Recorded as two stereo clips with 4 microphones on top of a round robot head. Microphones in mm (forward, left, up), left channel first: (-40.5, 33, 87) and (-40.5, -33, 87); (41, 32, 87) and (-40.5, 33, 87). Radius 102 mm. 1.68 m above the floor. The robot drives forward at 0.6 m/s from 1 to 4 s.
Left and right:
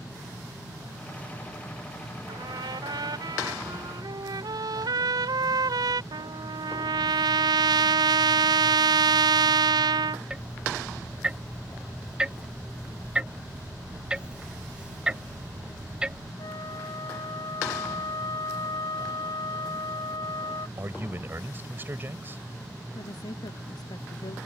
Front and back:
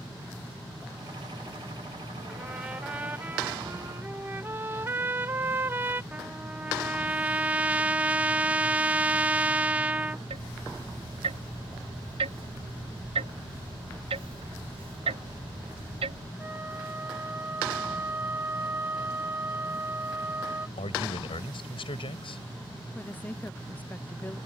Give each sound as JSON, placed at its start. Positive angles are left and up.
{"t": 2.3, "sound": "a trumpet", "azimuth_deg": -100}
{"t": 6.1, "sound": "a trumpet", "azimuth_deg": -105}
{"t": 10.3, "sound": "ticking", "azimuth_deg": -165}
{"t": 16.4, "sound": "a flute", "azimuth_deg": 115}
{"t": 20.8, "sound": "a man speaking", "azimuth_deg": -25}
{"t": 22.9, "sound": "a woman speaking", "azimuth_deg": 70}